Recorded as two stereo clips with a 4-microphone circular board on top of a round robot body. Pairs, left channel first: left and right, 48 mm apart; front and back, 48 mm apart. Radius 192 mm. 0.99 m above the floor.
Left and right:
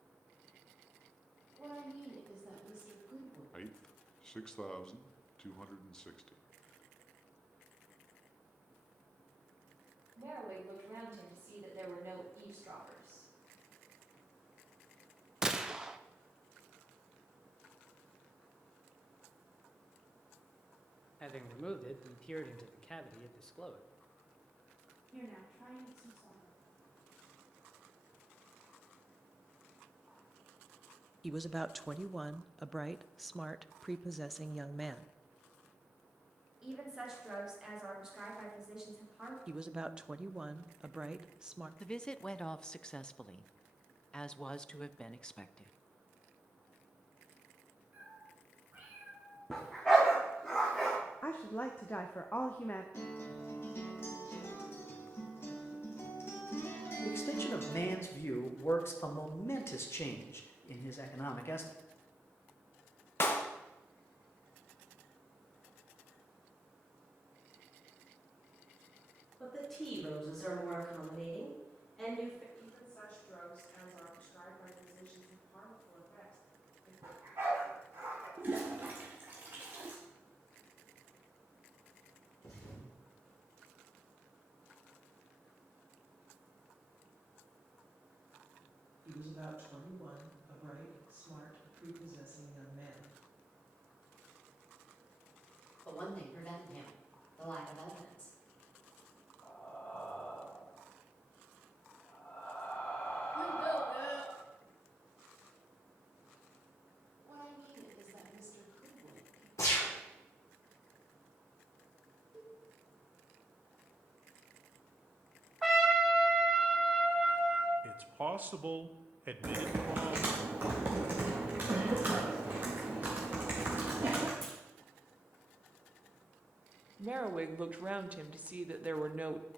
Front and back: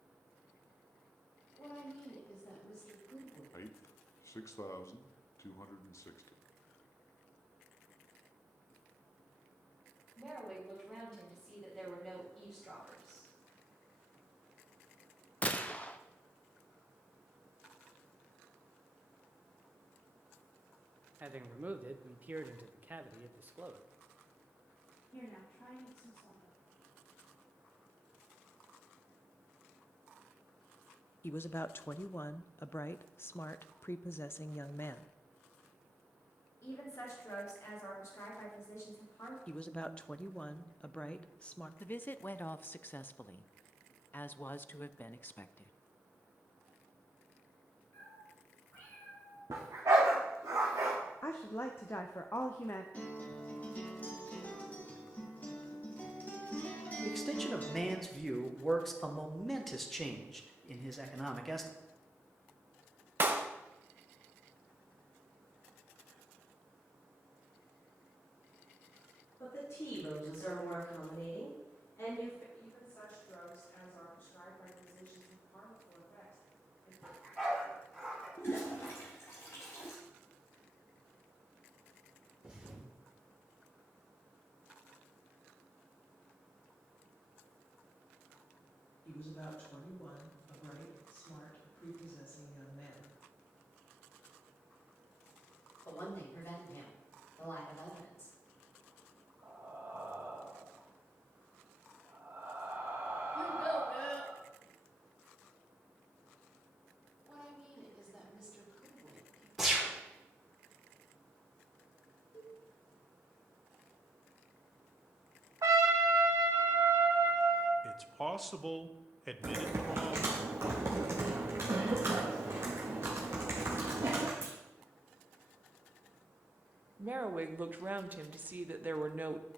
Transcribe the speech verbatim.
What I need is that list of Goodwood. Right, six thousand two hundred and sixty. Merriwig looked around him to see that there were no eavesdroppers. Having removed it, we peered into the cavity it disclosed. Here now, try and get some solid. He was about twenty-one, a bright, smart, prepossessing young man. Even such drugs as are prescribed by physicians have harmed. He was about twenty-one, a bright, smart. The visit went off successfully, as was to have been expected. I should like to die for all humanity. The extension of Mann's view works a momentous change in his economic estimate. But the tea roses are more accommodating, and if even such drugs as are prescribed by physicians have harmful effects. He was about twenty-one, a bright, smart, prepossessing young man. But one thing prevented him, the lack of evidence. You know that. What I mean is that Mister Goodwood. It's possible, admitted wrong. Merriwig looked round him to see that there were no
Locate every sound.
1.5 s a woman speaking: 30° right, 2 m
3.5 s a man speaking: 15° left, 0.7 m
10.2 s a woman speaking: 85° right, 5 m
15.4 s a gunshot: 25° right, 0.8 m
21.2 s a man speaking: 155° left, 0.8 m
25.1 s a woman speaking: 15° right, 2.5 m
31.2 s a woman speaking: straight ahead, 0.6 m
36.6 s a woman speaking: 10° right, 2.5 m
39.5 s a woman speaking: 35° right, 0.7 m
41.8 s a woman speaking: 25° left, 0.6 m
47.9 s a cat meowing: 40° right, 5 m
49.5 s a dog barking: straight behind, 0.8 m
51.2 s a woman speaking: 35° left, 0.6 m
52.9 s a guitar: 55° left, 1.6 m
57.0 s a man speaking: 85° left, 1.5 m
63.2 s a clap: 130° left, 0.5 m
69.4 s a woman speaking: 10° left, 2.5 m
72.5 s a woman speaking: 40° left, 2.5 m
77.0 s a dog barking: 75° right, 3.5 m
78.4 s a toilet flushing: 40° right, 0.6 m
82.4 s a thud: 105° left, 1.7 m
89.0 s a woman speaking: 45° right, 3 m
95.8 s a woman speaking: 25° left, 5 m
99.4 s breathing: 150° left, 2.5 m
103.3 s a child speaking: 65° left, 3 m
107.2 s a woman speaking: 90° right, 3.5 m
109.6 s a gunshot: 95° left, 1.8 m
112.3 s a cowbell: 5° right, 4 m
115.6 s a trumpet: straight behind, 0.5 m
117.8 s a man speaking: 90° right, 0.8 m
119.4 s typing on a keyboard: 140° right, 0.6 m
124.4 s a clunk: 170° left, 1.3 m
127.0 s a woman speaking: 140° right, 0.9 m